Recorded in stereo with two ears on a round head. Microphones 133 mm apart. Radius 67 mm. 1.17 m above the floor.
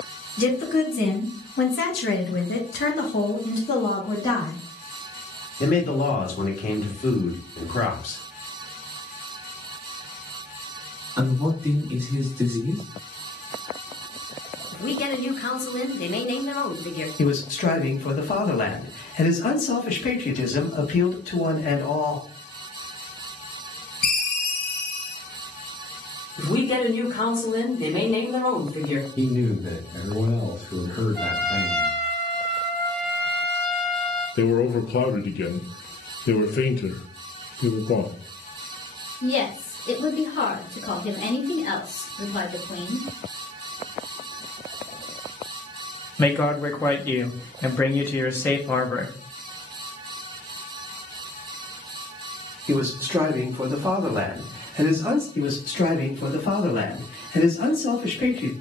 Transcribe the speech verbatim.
Dip the goods in. When saturated with it, turn the whole into the logwood dye. It made the laws when it came to food and crops. And what then is his disease? If we get a new council in, they may name their own figure. He was striving for the fatherland, and his unselfish patriotism appealed to one and all. If we get a new council in, they may name their own figure. He knew that everyone else who had heard that bang. They were overclouded again. They were fainter. They were gone. Yes, it would be hard to call him anything else, replied the Queen. May God requite you and bring you to your safe harbor. He was striving for the fatherland, and his uns he was striving for the fatherland, and his unselfish patriot.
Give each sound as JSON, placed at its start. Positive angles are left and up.
{"t": 0.4, "sound": "a woman speaking", "side_deg": 55, "distance_m": 1.9}
{"t": 5.6, "sound": "a man speaking", "side_deg": 60, "distance_m": 1.4}
{"t": 11.2, "sound": "a man speaking", "side_deg": -15, "distance_m": 2.0}
{"t": 14.7, "sound": "a woman speaking", "side_deg": 55, "distance_m": 0.9}
{"t": 17.2, "sound": "a man speaking", "side_deg": 55, "distance_m": 1.1}
{"t": 24.0, "sound": "a ringtone", "side_deg": 65, "distance_m": 2.5}
{"t": 26.4, "sound": "a woman speaking", "side_deg": 30, "distance_m": 1.7}
{"t": 29.2, "sound": "a man speaking", "side_deg": 15, "distance_m": 1.1}
{"t": 31.1, "sound": "a trumpet", "side_deg": 5, "distance_m": 2.0}
{"t": 34.4, "sound": "a man speaking", "side_deg": 70, "distance_m": 0.5}
{"t": 39.2, "sound": "a woman speaking", "side_deg": 50, "distance_m": 1.4}
{"t": 46.2, "sound": "a man speaking", "side_deg": 15, "distance_m": 0.5}
{"t": 52.7, "sound": "a man speaking", "side_deg": -15, "distance_m": 1.1}
{"t": 55.4, "sound": "a man speaking", "side_deg": 70, "distance_m": 1.8}